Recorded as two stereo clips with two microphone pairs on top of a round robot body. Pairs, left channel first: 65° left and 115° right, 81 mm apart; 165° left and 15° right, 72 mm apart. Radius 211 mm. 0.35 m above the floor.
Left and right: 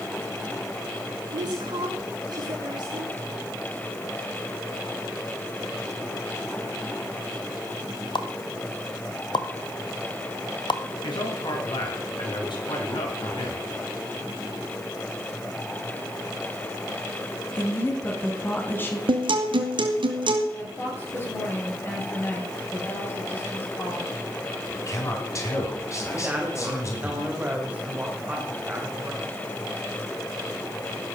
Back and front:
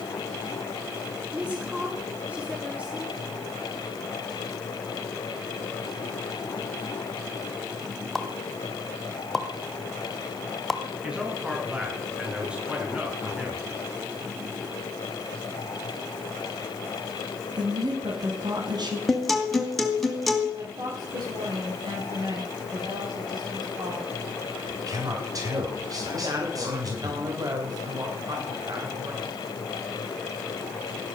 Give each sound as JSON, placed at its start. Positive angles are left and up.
{"t": 1.3, "sound": "a woman speaking", "azimuth_deg": -90, "distance_m": 6.0}
{"t": 8.2, "sound": "a pop", "azimuth_deg": 75, "distance_m": 1.6}
{"t": 11.0, "sound": "a man speaking", "azimuth_deg": 60, "distance_m": 6.0}
{"t": 17.6, "sound": "a woman speaking", "azimuth_deg": 0, "distance_m": 4.5}
{"t": 19.1, "sound": "a guitar", "azimuth_deg": -110, "distance_m": 2.5}
{"t": 20.6, "sound": "a woman speaking", "azimuth_deg": 5, "distance_m": 8.5}
{"t": 24.5, "sound": "a man speaking", "azimuth_deg": 15, "distance_m": 4.0}
{"t": 26.1, "sound": "a woman speaking", "azimuth_deg": -45, "distance_m": 3.5}